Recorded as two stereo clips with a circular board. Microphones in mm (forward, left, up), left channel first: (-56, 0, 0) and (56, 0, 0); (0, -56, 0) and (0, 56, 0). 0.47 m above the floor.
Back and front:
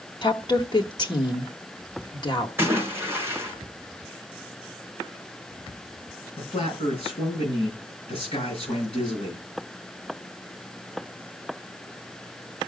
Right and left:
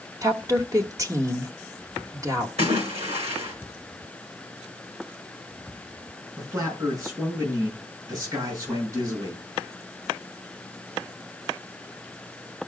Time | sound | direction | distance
0.2 | a woman speaking | 145° left | 1.6 m
2.6 | a splash | 70° left | 3.5 m
6.4 | a man speaking | 145° left | 8 m